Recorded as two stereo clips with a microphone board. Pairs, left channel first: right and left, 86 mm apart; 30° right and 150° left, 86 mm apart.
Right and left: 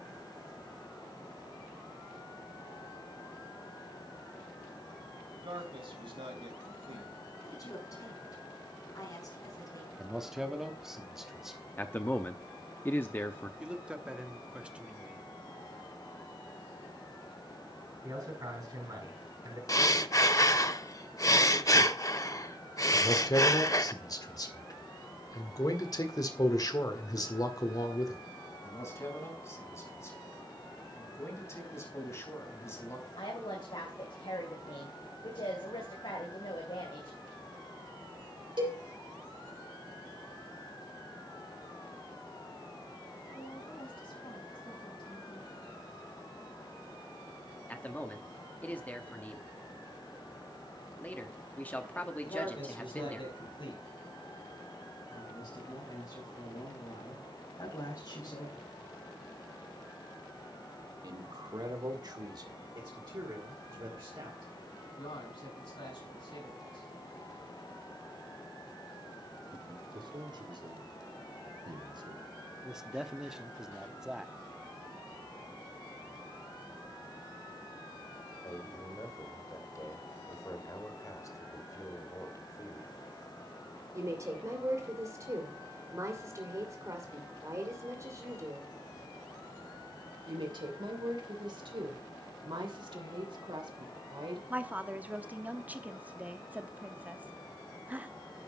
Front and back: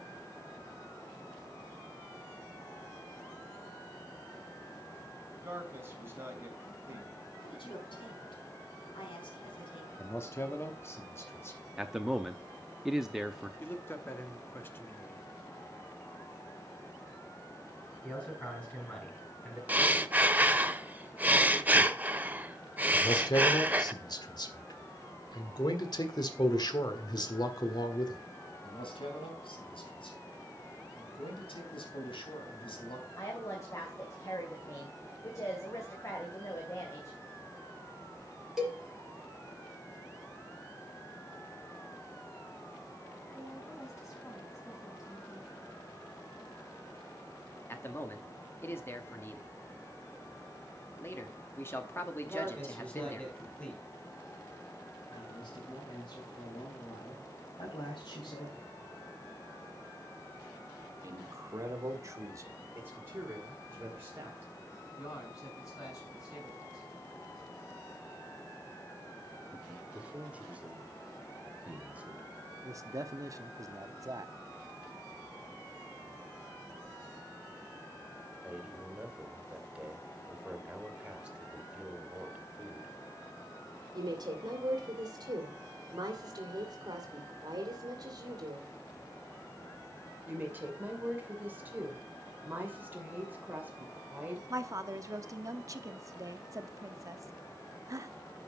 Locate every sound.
5.3 s a man speaking: 90° left, 2.5 m
7.4 s a woman speaking: 50° right, 5 m
10.0 s a man speaking: 10° left, 1.1 m
11.8 s a man speaking: 130° right, 0.6 m
13.6 s a man speaking: 20° left, 1.1 m
18.0 s a man speaking: 45° left, 4.5 m
19.7 s breathing: 140° right, 0.7 m
22.9 s a man speaking: 55° right, 1.6 m
28.6 s a man speaking: 35° right, 4 m
33.2 s a woman speaking: 85° right, 2.5 m
38.6 s a cowbell: 65° left, 4.5 m
43.3 s a woman speaking: 80° right, 6 m
47.7 s a man speaking: 45° right, 1.3 m
52.2 s a man speaking: 105° right, 6 m
55.1 s a man speaking: 50° right, 4.5 m
61.0 s a man speaking: 110° left, 1.7 m
62.8 s a man speaking: 95° left, 2 m
65.0 s a man speaking: 75° right, 6 m
69.5 s a man speaking: 80° left, 1.6 m
72.6 s a man speaking: 170° left, 0.7 m
78.4 s a man speaking: 135° right, 1.9 m
83.9 s a woman speaking: 135° left, 2 m
90.3 s a woman speaking: 85° left, 2.5 m
94.5 s a woman speaking: 150° left, 0.8 m